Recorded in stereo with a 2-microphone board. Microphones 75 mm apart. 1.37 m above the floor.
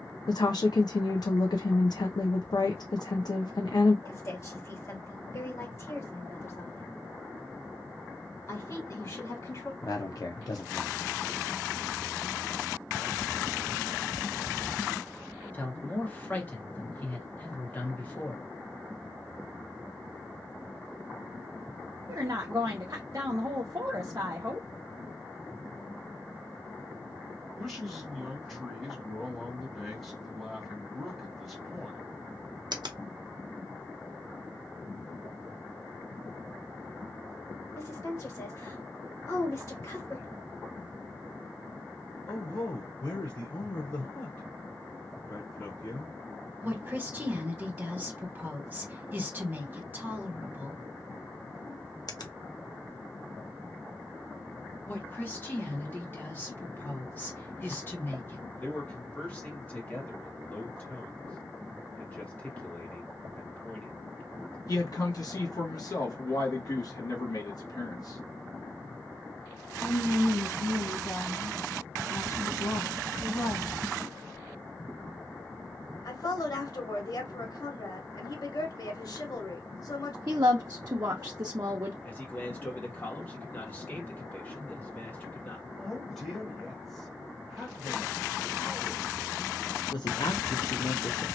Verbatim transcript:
Natasha continued to look at him intently with bright, attentive, and anim- Instead, she sees something very like tears in her mother's eye. I think that you should have control. I don't care. It doesn't matter. He felt more frightened than he had ever done before. You're not going to cut down the whole forest, I hope. Bushes and young trees grow along the banks of the Laughing Brook at this point. Missus Spencer says, "Oh, Mister Cuthbert." "Oh, ho, where is the owner of the hut?" cried Pinocchio. What Christianity does propose is to make it tolerable. What Christianity does propose is to make it. They were conversing together in low tones, and gesticulating and pointing. He had come to see for himself why the goose had never made its appearance. I mean, it's really done after the blood. Right. I followed afterward the Emperor Conrad, and he begirt me of his chivalry. So much he loved to watch the small wood. As he glanced over the columns, he could not escape the conviction that his master could not. Oh dear, yes. Half the was he asked to make this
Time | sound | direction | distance
0.3 | a woman speaking | 65° left (ahead or behind) | 0.5 m
4.0 | a woman speaking | 35° left (ahead or behind) | 2.0 m
8.5 | a woman speaking | 45° left (ahead or behind) | 2 m
9.8 | a man speaking | 50° left (ahead or behind) | 0.6 m
15.5 | a man speaking | 25° left (ahead or behind) | 1.5 m
22.1 | a woman speaking | 45° right (ahead or behind) | 0.6 m
27.6 | a man speaking | 5° left (ahead or behind) | 1.8 m
32.7 | a finger snap | 70° right (ahead or behind) | 0.7 m
37.7 | a woman speaking | 40° left (ahead or behind) | 1.9 m
42.3 | a man speaking | 50° left (ahead or behind) | 0.8 m
46.6 | a woman speaking | 25° right (ahead or behind) | 1.4 m
52.1 | a finger snap | 65° left (ahead or behind) | 0.7 m
54.9 | a woman speaking | 30° left (ahead or behind) | 1.7 m
58.6 | a man speaking | 20° left (ahead or behind) | 1.5 m
64.7 | a man speaking | 55° left (ahead or behind) | 1.7 m
69.8 | a woman speaking | 45° left (ahead or behind) | 1.1 m
76.0 | a woman speaking | 60° left (ahead or behind) | 1.2 m
80.3 | a woman speaking | 50° right (ahead or behind) | 0.6 m
82.0 | a man speaking | 25° left (ahead or behind) | 1.7 m
85.8 | a man speaking | 5° left (ahead or behind) | 1.8 m
89.9 | a woman speaking | 80° left | 0.6 m